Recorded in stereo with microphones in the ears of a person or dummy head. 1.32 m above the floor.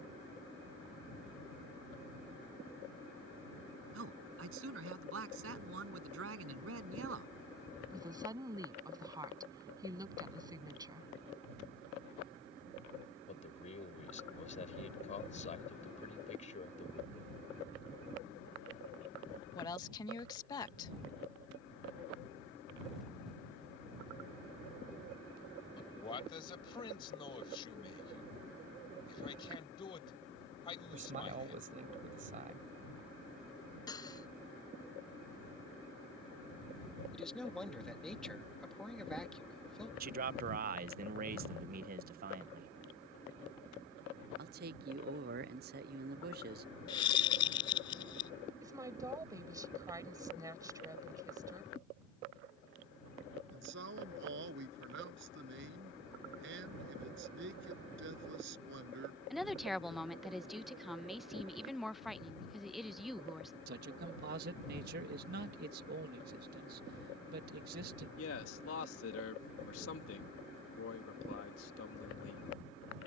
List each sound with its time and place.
3.9 s a man speaking: 85° right
7.9 s a woman speaking: 20° right (ahead or behind)
13.3 s a man speaking: 40° left (ahead or behind)
19.6 s a woman speaking: 20° left (ahead or behind)
25.8 s a man speaking: 25° left (ahead or behind)
30.9 s a man speaking: 40° right (ahead or behind)
33.9 s cutlery clinking: 25° left (ahead or behind)
37.1 s a man speaking: centre (ahead or behind)
40.0 s a man speaking: 50° right (ahead or behind)
44.4 s a man speaking: 50° right (ahead or behind)
46.9 s a whoosh: 25° left (ahead or behind)
48.6 s a woman speaking: 15° right (ahead or behind)
53.5 s a man speaking: 65° right (ahead or behind)
59.3 s a woman speaking: centre (ahead or behind)
63.7 s a man speaking: 55° right (ahead or behind)
68.2 s a man speaking: 85° left